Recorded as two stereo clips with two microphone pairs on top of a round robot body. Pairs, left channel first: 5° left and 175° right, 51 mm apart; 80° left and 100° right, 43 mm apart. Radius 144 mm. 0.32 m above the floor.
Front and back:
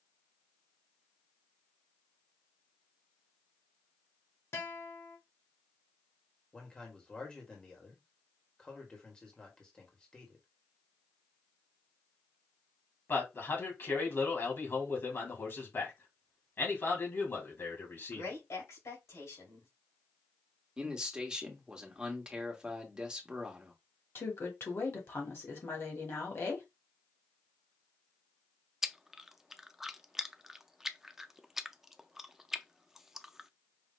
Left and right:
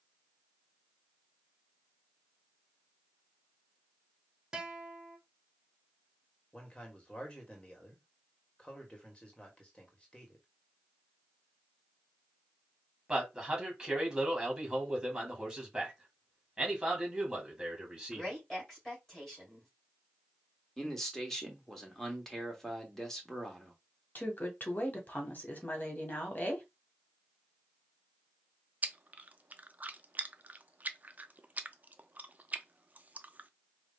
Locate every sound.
4.5 s a guitar: 25° right, 1.1 m
6.5 s a man speaking: 75° left, 1.6 m
13.1 s a man speaking: 20° right, 2 m
18.1 s a woman speaking: straight ahead, 3.5 m
20.8 s a man speaking: 145° left, 1.5 m
24.1 s a woman speaking: 40° left, 1.6 m
28.8 s chewing: 120° right, 0.6 m